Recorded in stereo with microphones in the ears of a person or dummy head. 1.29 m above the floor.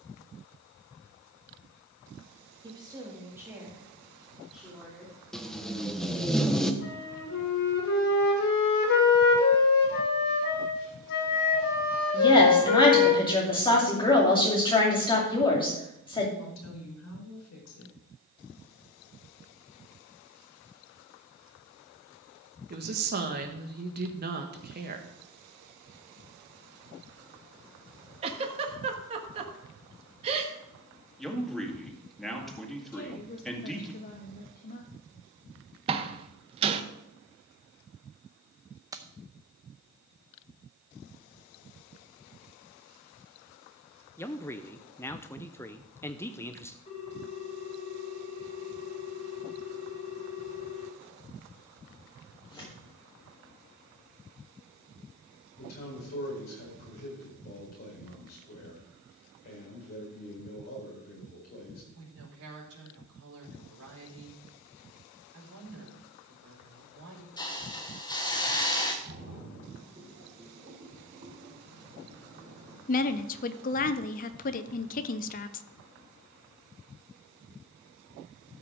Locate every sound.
2.6 s a woman speaking: 25° right (ahead or behind), 2 m; by 5.1 s centre (ahead or behind), 4 m
5.3 s tape being pulled: 5° left (ahead or behind), 1.0 m
6.8 s a flute: 60° left (ahead or behind), 2.5 m
12.1 s a woman speaking: 20° left (ahead or behind), 2.5 m
16.4 s a woman speaking: 80° left, 4.5 m
22.7 s a woman speaking: 50° right (ahead or behind), 1.5 m
28.2 s a giggle: 30° right (ahead or behind), 1.4 m
31.2 s a man speaking: 5° left (ahead or behind), 2 m
32.9 s a woman speaking: 45° left (ahead or behind), 1.1 m
35.9 s a door slam: 25° right (ahead or behind), 0.9 m
38.9 s keys jangling: 20° right (ahead or behind), 0.7 m
44.2 s a man speaking: 10° left (ahead or behind), 0.6 m
46.9 s a ringtone: 30° left (ahead or behind), 3 m
52.5 s tearing paper: 20° left (ahead or behind), 3.5 m
55.6 s a man speaking: 45° left (ahead or behind), 4.5 m
61.9 s a woman speaking: 80° right, 4.5 m
67.4 s a hiss: 15° left (ahead or behind), 1.1 m
69.0 s a splash: 45° right (ahead or behind), 4.5 m
72.9 s a woman speaking: 40° left (ahead or behind), 0.5 m